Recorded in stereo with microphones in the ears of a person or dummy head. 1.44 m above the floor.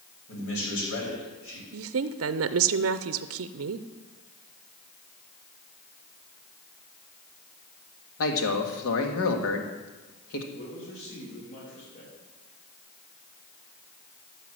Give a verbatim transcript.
When the mistress read it, she... You think, then, that Mister Matthews will keep me? By Jove, Florrie Hurlbird. It was received with much respect.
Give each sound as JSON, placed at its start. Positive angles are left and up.
{"t": 0.3, "sound": "a man speaking", "side_deg": 70, "distance_m": 4.5}
{"t": 1.7, "sound": "a woman speaking", "side_deg": -70, "distance_m": 0.5}
{"t": 8.2, "sound": "a man speaking", "side_deg": 80, "distance_m": 1.7}
{"t": 10.5, "sound": "a man speaking", "side_deg": 40, "distance_m": 6.5}